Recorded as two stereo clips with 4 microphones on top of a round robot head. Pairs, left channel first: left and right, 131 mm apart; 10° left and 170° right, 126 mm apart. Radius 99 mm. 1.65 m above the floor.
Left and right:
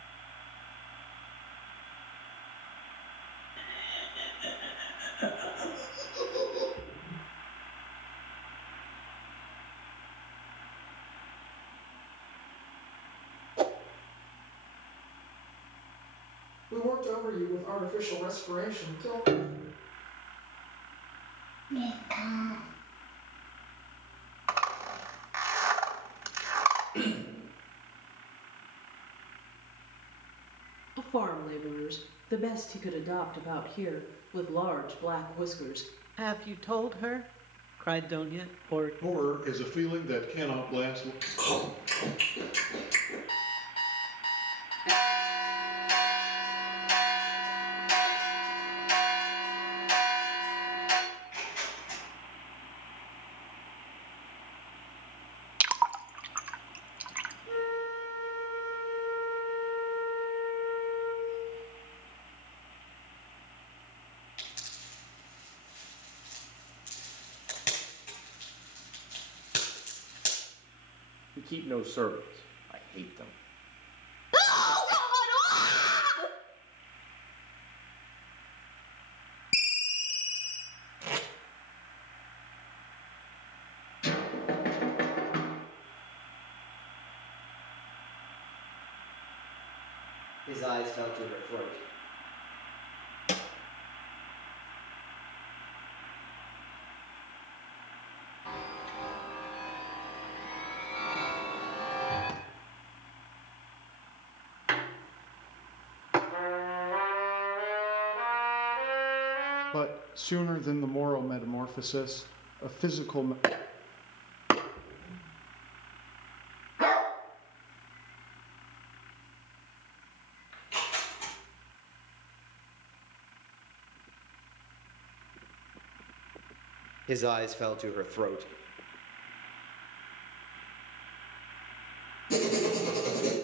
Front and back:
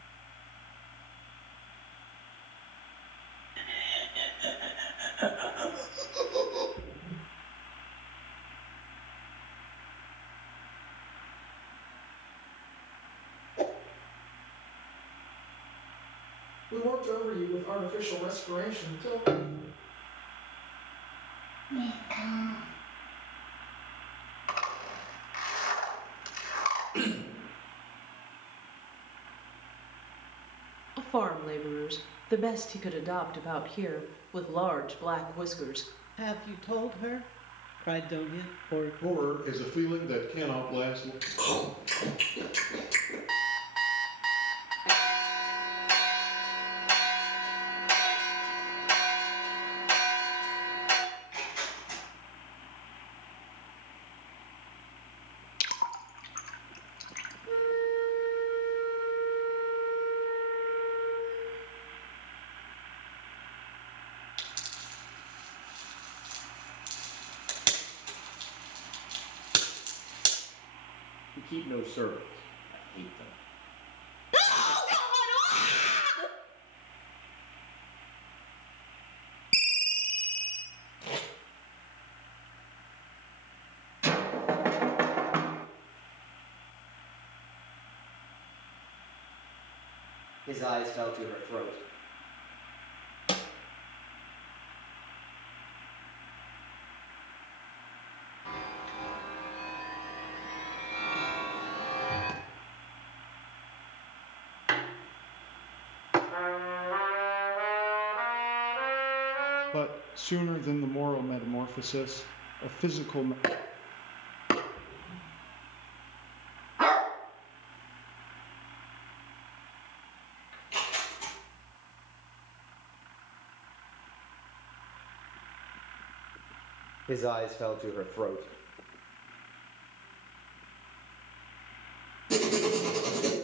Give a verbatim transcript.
We worked over you with artificial respiration till... Minka. Farm laborers, the best he could adopt about here, with large black whiskers. Have you told her? Cried Donia. Or horror is a feeling that cannot last long. We keep no servants. I hate them. Oh, God! His eyes fell to her throat. But sooner than the moral metamorphosis, a physical... Me His eyes fell to her throat.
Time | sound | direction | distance
3.6 | laughter | 170° left | 0.8 m
6.8 | a splash | 135° left | 0.7 m
13.6 | a whoosh | 40° right | 0.6 m
16.7 | a woman speaking | 40° left | 6 m
19.3 | a piano | 85° right | 0.7 m
21.7 | a child speaking | 50° left | 2.5 m
24.5 | a zipper | 15° right | 1.3 m
26.9 | throat clearing | 125° left | 2.5 m
31.0 | a woman speaking | 95° left | 2 m
36.2 | a man speaking | 20° right | 0.7 m
39.0 | a man speaking | 60° left | 3 m
41.2 | chewing | 50° left | 5.5 m
43.3 | an alarm clock | 110° left | 1.1 m
44.9 | a bell | 85° left | 3 m
51.1 | tearing paper | 65° left | 7 m
55.6 | a splash | 10° right | 0.5 m
57.5 | a flute | 60° left | 4.5 m
64.4 | a pop | 140° left | 3 m
71.4 | a man speaking | 25° right | 1.0 m
74.3 | a scream | 35° left | 0.5 m
79.5 | a ringtone | 85° left | 0.8 m
81.0 | tape being pulled | 30° right | 0.9 m
84.0 | knocking | 120° left | 0.9 m
90.5 | a man speaking | 120° left | 3.5 m
93.3 | a snare drum | 55° left | 0.9 m
98.5 | a chime | 45° left | 1.9 m
104.7 | a squeak | 140° right | 0.7 m
106.3 | a trumpet | 80° left | 7 m
109.7 | a man speaking | 40° left | 0.7 m
113.4 | chopping | 20° right | 1.2 m
114.8 | a splash | 55° right | 1.1 m
116.8 | a dog barking | 105° left | 4 m
120.5 | tearing paper | 50° left | 4.5 m
127.1 | a man speaking | 70° right | 0.7 m
132.3 | writing | 95° left | 3.5 m